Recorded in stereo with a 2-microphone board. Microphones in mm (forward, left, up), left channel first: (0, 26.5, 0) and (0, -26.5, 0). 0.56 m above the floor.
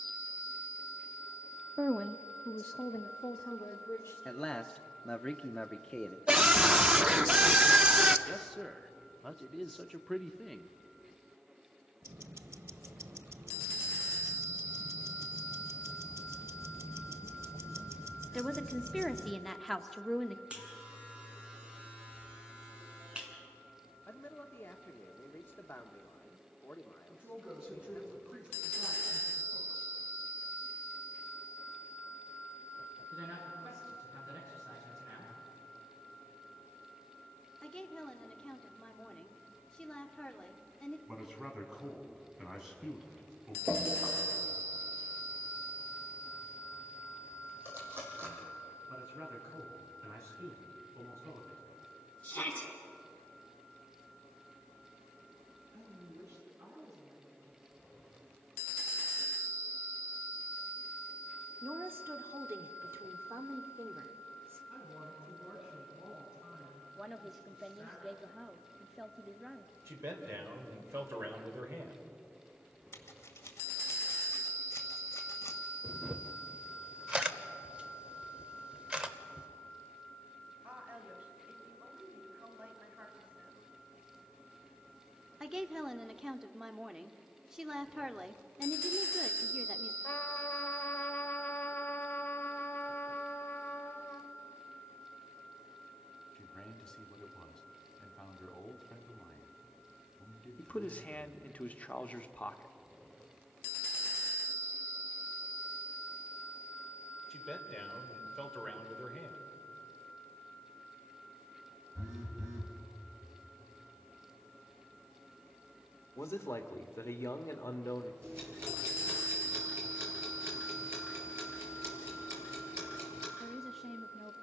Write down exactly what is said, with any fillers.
Erwin, who was holding a full tumbler, reached. At last, Mavericky Maverickade. Yes, sir. But it is such a pretty thing. There was a conspiracy in that house to ruin the... By the middle of the afternoon, they reached the boundary line, forty miles. Patrol goes to the creature folks. Did I not request you to have that exercise just now? I gave Helen an account of my morning. She laughed heartily, and it... But it's rather cold, and I've spilled it. But it's rather cold, and I spilled it, almost all of it. Shut it! Nora stood holding it between thumb and finger. I wanted to watch him all the time. One of his companions gave a howl and fell to the ground. She bent down and felt around with her hand. I gave Helen an account of my morning. She laughed heartily, and it did me good to hear that music. She ran to see what it was, and found her old friend the lion. He put his hand into his trousers pocket. She bent down and felt around with her hand. Was it likely that a young and unknown...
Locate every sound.
1.8 s a woman speaking: 20° right (ahead or behind), 0.6 m; by 4.2 s 65° left (ahead or behind), 1.5 m
4.2 s a man speaking: 15° left (ahead or behind), 0.6 m
6.3 s a scream: 20° right (ahead or behind), 0.7 m
8.3 s a man speaking: centre (ahead or behind), 0.7 m
12.0 s ticking: 60° right (ahead or behind), 0.6 m
18.3 s a woman speaking: centre (ahead or behind), 0.8 m
20.5 s a buzzer: 20° right (ahead or behind), 2.5 m
24.1 s a man speaking: 40° left (ahead or behind), 1.0 m
27.1 s a woman speaking: 20° right (ahead or behind), 6.5 m
33.1 s a man speaking: 75° right (ahead or behind), 7 m
37.6 s a woman speaking: 15° left (ahead or behind), 1.4 m
41.1 s a man speaking: 10° right (ahead or behind), 4 m
43.7 s dripping: 50° right (ahead or behind), 5 m
48.9 s a man speaking: 60° right (ahead or behind), 5 m
52.2 s a shout: 20° left (ahead or behind), 4.5 m
55.7 s a woman speaking: 80° right, 7.5 m
61.6 s a woman speaking: 50° right (ahead or behind), 1.2 m
64.7 s a woman speaking: 15° right (ahead or behind), 6 m
67.0 s a woman speaking: 5° right (ahead or behind), 0.6 m
69.9 s a man speaking: 55° right (ahead or behind), 2.5 m
72.9 s scissors: 60° left (ahead or behind), 1.7 m
75.8 s a camera shutter: 20° right (ahead or behind), 1.0 m
80.6 s a woman speaking: 35° right (ahead or behind), 2.5 m
85.4 s a woman speaking: 10° right (ahead or behind), 1.0 m
90.0 s a trumpet: 35° left (ahead or behind), 1.3 m
96.3 s a man speaking: 10° left (ahead or behind), 1.6 m
100.6 s a man speaking: 30° left (ahead or behind), 0.9 m
107.3 s a man speaking: 5° left (ahead or behind), 2 m
112.0 s a phone buzzing: 75° right (ahead or behind), 3.5 m
116.2 s a man speaking: 60° left (ahead or behind), 1.3 m
118.2 s ticking: 50° right (ahead or behind), 4 m
123.4 s a woman speaking: centre (ahead or behind), 0.7 m